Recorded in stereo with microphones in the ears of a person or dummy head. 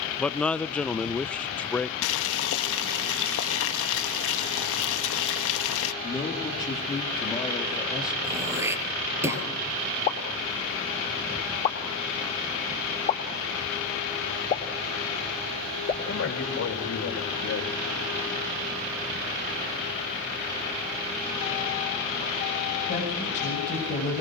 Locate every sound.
0.2 s a man speaking: 5° left (ahead or behind), 0.6 m
2.0 s boiling: 80° left, 1.9 m
6.0 s a man speaking: 20° left (ahead or behind), 3.5 m
8.2 s throat clearing: 15° right (ahead or behind), 5.5 m
10.1 s a pop: 35° left (ahead or behind), 4 m
16.1 s a man speaking: 75° left (ahead or behind), 4.5 m
22.9 s a woman speaking: 40° left (ahead or behind), 7 m